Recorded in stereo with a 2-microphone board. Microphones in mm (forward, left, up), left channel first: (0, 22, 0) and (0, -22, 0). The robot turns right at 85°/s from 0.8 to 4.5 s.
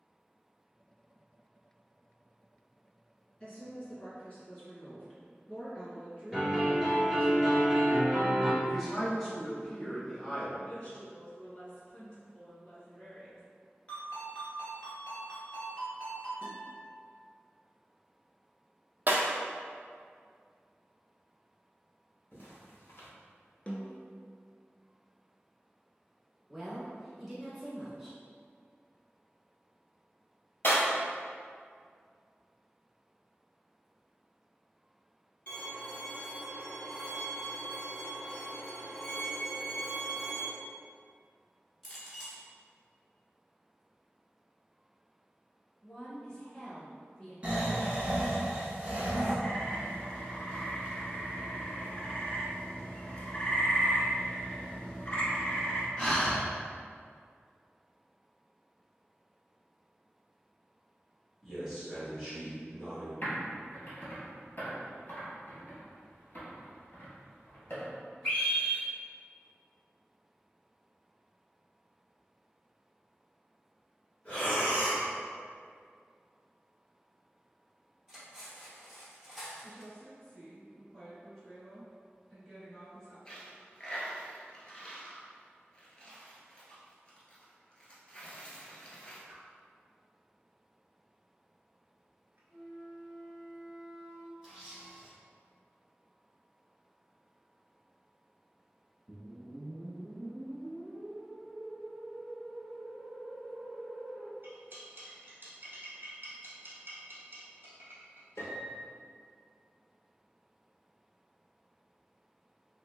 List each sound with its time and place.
3.4 s a woman speaking: 25° left, 1.9 m; by 7.3 s 120° left, 1.9 m
6.3 s a piano: 5° right (ahead or behind), 2.0 m
8.6 s a man speaking: 5° left (ahead or behind), 1.4 m
10.7 s a woman speaking: 30° left (ahead or behind), 1.1 m
13.9 s a ringtone: 30° left (ahead or behind), 1.6 m
16.4 s a guitar: 25° left (ahead or behind), 1.8 m
19.1 s breaking glass: 50° right (ahead or behind), 0.6 m
22.3 s footsteps: 50° left (ahead or behind), 1.5 m
23.7 s a snare drum: 30° left (ahead or behind), 0.5 m
26.5 s a woman speaking: 5° right (ahead or behind), 1.0 m
30.6 s breaking glass: 50° left (ahead or behind), 1.5 m
35.5 s a violin: 35° left (ahead or behind), 1.4 m
41.8 s a clink: centre (ahead or behind), 1.0 m
45.8 s a woman speaking: 20° left (ahead or behind), 1.0 m
47.4 s snoring: 25° right (ahead or behind), 1.0 m
49.4 s a bird: 30° left (ahead or behind), 0.5 m
56.0 s breathing: 20° left (ahead or behind), 1.2 m
61.4 s a man speaking: centre (ahead or behind), 1.9 m
63.2 s typing on a keyboard: 50° left (ahead or behind), 1.6 m
68.2 s a scream: 5° left (ahead or behind), 1.4 m
74.2 s breathing: 30° left (ahead or behind), 1.8 m
78.1 s cutlery clinking: centre (ahead or behind), 1.7 m
79.6 s a woman speaking: 15° left (ahead or behind), 1.5 m
83.3 s a dropped coin: 25° left (ahead or behind), 0.7 m
89.3 s a whoosh: 60° right (ahead or behind), 0.7 m
92.5 s a flute: 15° left (ahead or behind), 1.0 m
94.4 s a camera shutter: 5° right (ahead or behind), 2.0 m
99.1 s a whoosh: 25° right (ahead or behind), 0.5 m
104.4 s cutlery clinking: 55° right (ahead or behind), 1.3 m
108.4 s a piano: 70° left (ahead or behind), 0.7 m